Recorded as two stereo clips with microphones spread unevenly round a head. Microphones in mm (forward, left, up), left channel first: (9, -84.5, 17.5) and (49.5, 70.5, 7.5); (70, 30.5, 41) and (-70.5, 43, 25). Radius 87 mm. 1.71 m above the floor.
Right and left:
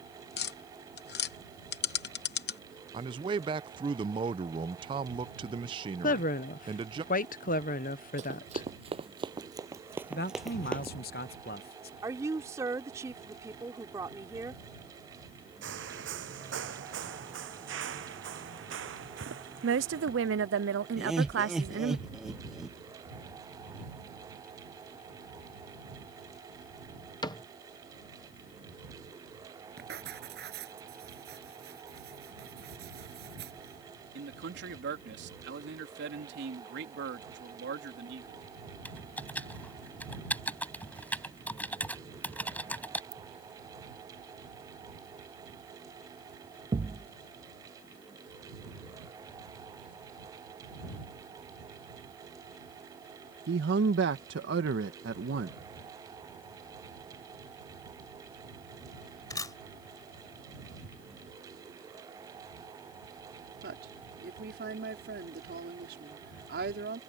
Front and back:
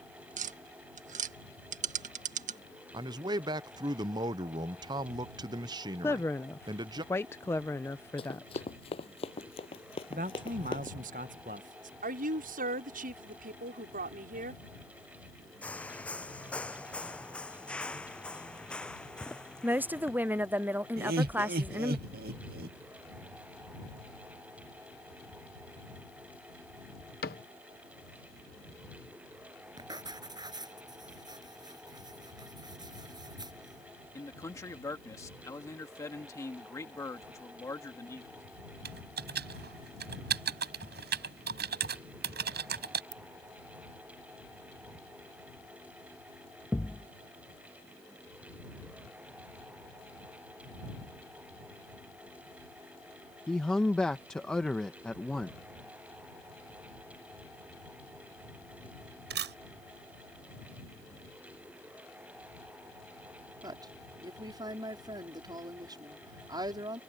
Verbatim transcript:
On his way back through the motor room, Tom looked to the machinery. Clever enough. And adju- Quite clever enough for that. About twenty miles from Scotts Bluff. Are you, sir, the chief of the people who brought me here? Most of the women of the middle and upper classes in America. In the country of darkness, Alexander fed and tamed great birds which were larger than eagles. He hung back to utter it at once. But if we find my friend, the tall Englishman, either on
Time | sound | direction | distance
0.4 | tapping | 135° right | ?
2.9 | a man speaking | 125° left | ?
6.0 | a woman speaking | 80° right | ?
8.2 | running footsteps | 35° left | ?
10.1 | a man speaking | 140° right | ?
12.0 | a woman speaking | 150° left | ?
15.6 | footsteps | 75° left | ?
19.6 | a woman speaking | 95° left | ?
21.0 | laughter | 165° left | ?
27.2 | a cupboard door | 40° right | ?
29.8 | writing | 115° left | ?
34.1 | a man speaking | 60° left | ?
38.9 | typing on a keyboard | 175° left | ?
43.1 | a ringtone | 145° left | ?
46.7 | a thud | 65° left | ?
53.5 | a man speaking | 75° left | ?
59.3 | a camera shutter | 175° right | ?
63.6 | a woman speaking | 110° left | ?